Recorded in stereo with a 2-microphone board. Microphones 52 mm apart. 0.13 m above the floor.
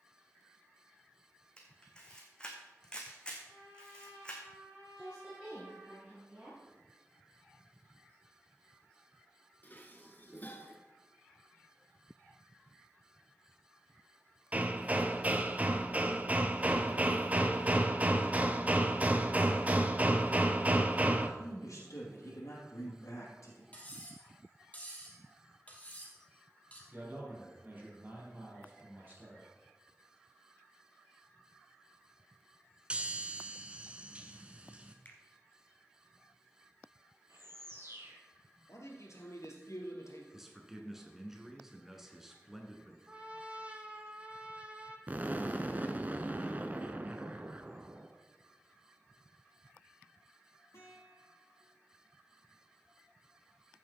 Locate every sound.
1.6 s a camera shutter: 20° left (ahead or behind), 2 m
3.5 s a trumpet: 80° right, 4 m
5.0 s a woman speaking: 15° right (ahead or behind), 5 m
9.6 s dishes clattering: 35° left (ahead or behind), 1.3 m
14.5 s hammering: 30° right (ahead or behind), 0.7 m
21.4 s a man speaking: 70° left (ahead or behind), 3 m
23.7 s cutlery clinking: 25° left (ahead or behind), 2 m
26.9 s a man speaking: 40° right (ahead or behind), 4 m
32.9 s a chime: 25° right (ahead or behind), 0.9 m
35.0 s a finger snap: 35° left (ahead or behind), 1.8 m
37.3 s a bird: 50° right (ahead or behind), 2.0 m
38.7 s a man speaking: 65° left (ahead or behind), 2.5 m
40.3 s a man speaking: 5° right (ahead or behind), 1.5 m
43.1 s a trumpet: 25° right (ahead or behind), 0.8 m
45.1 s an explosion: 30° right (ahead or behind), 0.8 m
50.7 s a guitar: 65° left (ahead or behind), 4.5 m